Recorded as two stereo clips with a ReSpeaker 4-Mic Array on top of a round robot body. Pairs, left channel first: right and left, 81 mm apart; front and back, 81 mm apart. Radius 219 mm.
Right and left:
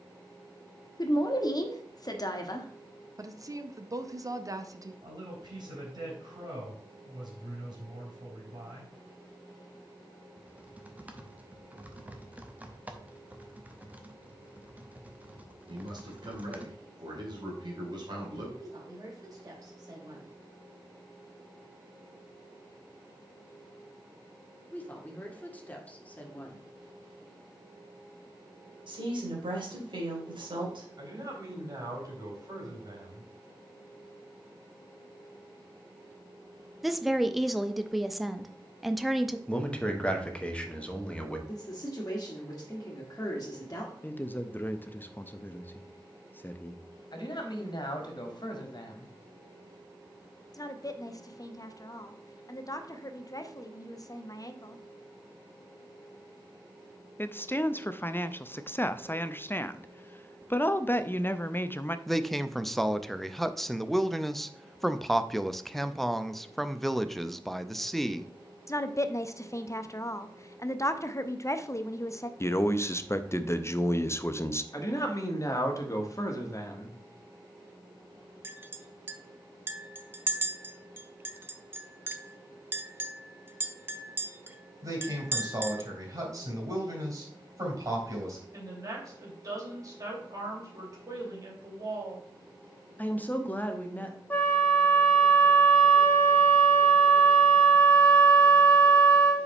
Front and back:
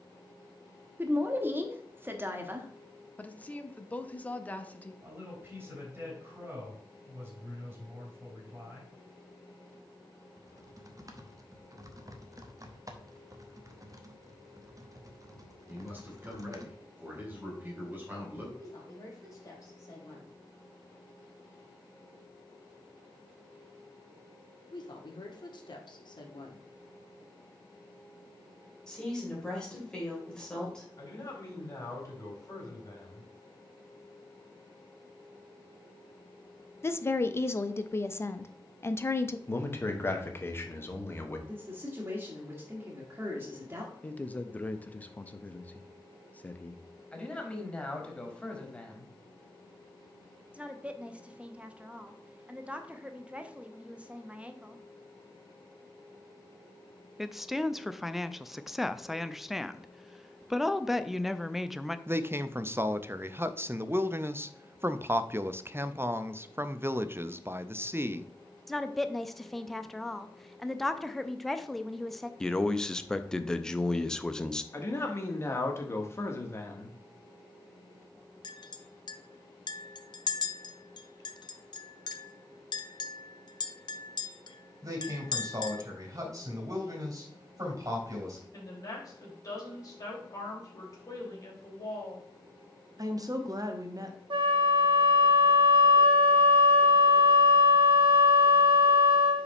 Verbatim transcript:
Good morning, said Diva. But it seemed that both his audacity... A little piece of a dead crow, was Bruno's mournful reply. He must have come ready, for his repeater was found loose. We thought we heard footsteps, said one. We thought we heard footsteps, said one. Season a breast and field with salt. I do not mean now to go further than. This very easily did we ascend, and turning to... Momentary gratification is only a witness. The situation in which thinking occurs is a doubt. It is a great responsibility, said he. I do not mean now to go further than. It's not a bit nice to faint after all, and the doctor hurt me dreadfully when he was saying my ankle. It stands for financial success, I understand. But I'll bet you never made your money. They came from solitary huts in the wilderness, from populous kampongs, from villages by the sea. It's not a bit nice to faint after all, and the doctor hurt me dreadfully when he was said... You'd always suspected that Julius was in... I do not mean now to go further than... They came from solitary huts in the wilderness, from populous... In the next, a dozen stout arms were toiling at the wall. I am so glad we met.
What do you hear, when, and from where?
1.0 s a woman speaking: 120° right, 1.4 m
3.2 s a woman speaking: 65° left, 1.0 m
5.0 s a man speaking: 120° left, 4 m
10.4 s typing on a keyboard: 155° left, 1.2 m
15.7 s a man speaking: 115° left, 2.5 m
18.6 s a woman speaking: 50° left, 3 m
24.7 s a woman speaking: 20° right, 1.6 m
28.9 s a woman speaking: 80° left, 2.5 m
31.0 s a man speaking: 50° left, 3.5 m
36.8 s a woman speaking: 5° left, 0.8 m
39.5 s a man speaking: 25° right, 1.4 m
41.5 s a man speaking: 130° right, 1.8 m
44.0 s a man speaking: 50° right, 0.8 m
47.1 s a man speaking: 75° right, 1.8 m
50.5 s a woman speaking: 110° right, 1.0 m
57.2 s a woman speaking: 95° right, 0.7 m
62.1 s a man speaking: 175° right, 0.7 m
68.7 s a woman speaking: 85° right, 0.8 m
72.4 s a man speaking: 75° right, 0.8 m
74.7 s a man speaking: 50° right, 1.6 m
78.4 s a clink: 25° left, 0.6 m
84.8 s a man speaking: 135° left, 3 m
88.5 s a woman speaking: 45° left, 3 m
93.0 s a woman speaking: 155° right, 1.3 m
94.3 s a flute: 160° right, 0.7 m